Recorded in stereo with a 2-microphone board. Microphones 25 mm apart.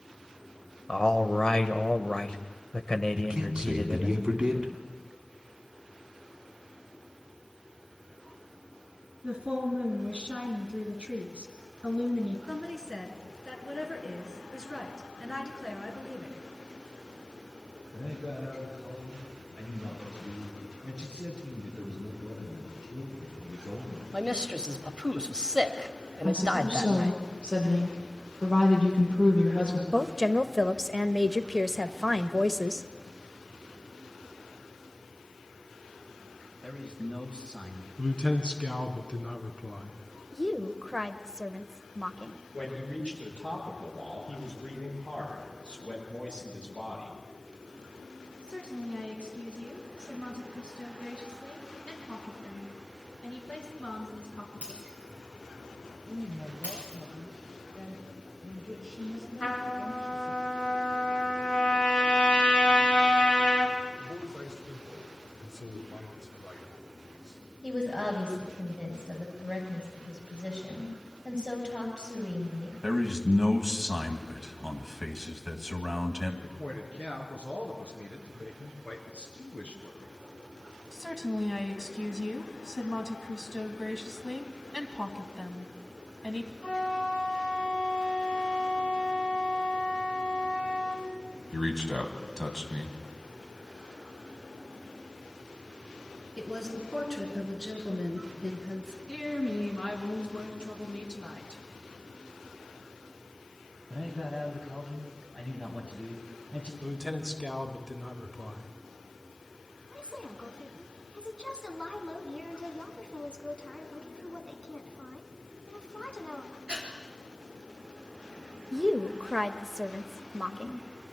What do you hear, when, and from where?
0.9 s a man speaking: 35° left (ahead or behind), 1.1 m
3.2 s a man speaking: 30° right (ahead or behind), 2.5 m
9.2 s a woman speaking: 45° right (ahead or behind), 3.5 m
12.5 s a woman speaking: 20° left (ahead or behind), 3.5 m
17.9 s a man speaking: 35° left (ahead or behind), 6.5 m
24.1 s a man speaking: 35° right (ahead or behind), 1.3 m
26.2 s a woman speaking: 75° left (ahead or behind), 8 m
29.9 s a woman speaking: 15° right (ahead or behind), 0.8 m
36.6 s a man speaking: 45° left (ahead or behind), 2 m
38.0 s a man speaking: 35° left (ahead or behind), 2.5 m
40.3 s a woman speaking: 20° left (ahead or behind), 0.9 m
42.5 s a man speaking: 65° left (ahead or behind), 7 m
48.4 s a woman speaking: 65° left (ahead or behind), 4 m
54.6 s breaking glass: 70° left (ahead or behind), 9.5 m
56.1 s a woman speaking: 25° left (ahead or behind), 7.5 m
59.4 s a trumpet: 65° left (ahead or behind), 3.5 m
64.0 s a man speaking: 35° left (ahead or behind), 5.5 m
67.6 s a woman speaking: 30° right (ahead or behind), 8 m
72.8 s a man speaking: 10° right (ahead or behind), 2 m
76.4 s a man speaking: 70° left (ahead or behind), 4 m
80.9 s a woman speaking: 10° right (ahead or behind), 2.5 m
86.6 s a flute: 55° left (ahead or behind), 3 m
91.5 s a man speaking: 15° left (ahead or behind), 2.5 m
96.4 s a woman speaking: 15° left (ahead or behind), 5 m
99.1 s a woman speaking: 55° left (ahead or behind), 4.5 m
103.9 s a man speaking: 55° left (ahead or behind), 2.5 m
106.8 s a man speaking: 20° right (ahead or behind), 1.6 m
109.9 s a woman speaking: 35° left (ahead or behind), 2.5 m
116.7 s breathing: 25° right (ahead or behind), 3.5 m
118.7 s a woman speaking: 15° right (ahead or behind), 1.0 m